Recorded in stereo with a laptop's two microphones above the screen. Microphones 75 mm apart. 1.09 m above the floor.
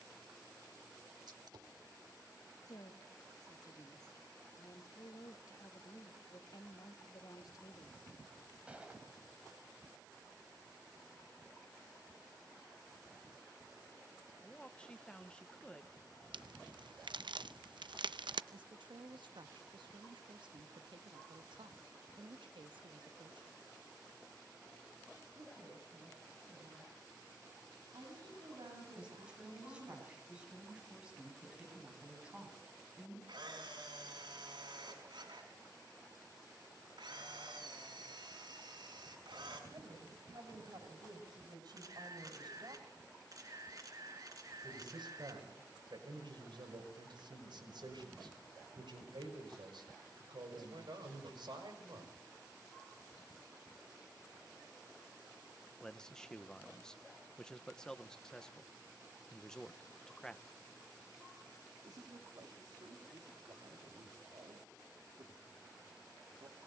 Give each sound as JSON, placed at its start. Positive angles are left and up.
{"t": 1.3, "sound": "a gunshot", "side_deg": -65, "distance_m": 1.4}
{"t": 2.7, "sound": "a woman speaking", "side_deg": 55, "distance_m": 1.8}
{"t": 8.7, "sound": "a gunshot", "side_deg": -15, "distance_m": 3.5}
{"t": 14.4, "sound": "a woman speaking", "side_deg": 15, "distance_m": 0.6}
{"t": 16.3, "sound": "a crack", "side_deg": -85, "distance_m": 0.5}
{"t": 18.5, "sound": "a woman speaking", "side_deg": -85, "distance_m": 1.1}
{"t": 25.4, "sound": "a woman speaking", "side_deg": -70, "distance_m": 8.0}
{"t": 28.9, "sound": "a woman speaking", "side_deg": -15, "distance_m": 10.0}
{"t": 33.3, "sound": "a camera shutter", "side_deg": -85, "distance_m": 5.0}
{"t": 39.7, "sound": "a woman speaking", "side_deg": -65, "distance_m": 4.5}
{"t": 41.8, "sound": "a camera shutter", "side_deg": -55, "distance_m": 2.5}
{"t": 44.6, "sound": "a man speaking", "side_deg": -80, "distance_m": 5.5}
{"t": 50.5, "sound": "a man speaking", "side_deg": -70, "distance_m": 4.5}
{"t": 55.8, "sound": "a man speaking", "side_deg": 10, "distance_m": 0.8}
{"t": 61.8, "sound": "a man speaking", "side_deg": -60, "distance_m": 3.0}